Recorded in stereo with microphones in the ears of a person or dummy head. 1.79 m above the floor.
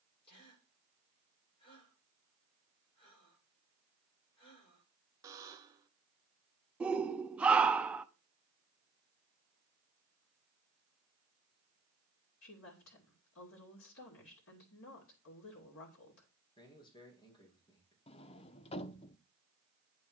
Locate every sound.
0.2 s a gasp: 30° left (ahead or behind), 7.5 m
5.2 s a buzzer: 15° right (ahead or behind), 0.5 m
6.8 s a shout: 5° right (ahead or behind), 0.6 m
12.4 s a woman speaking: 75° left (ahead or behind), 2.5 m
16.6 s a man speaking: 25° left (ahead or behind), 3 m
18.1 s a sliding door: 30° left (ahead or behind), 0.7 m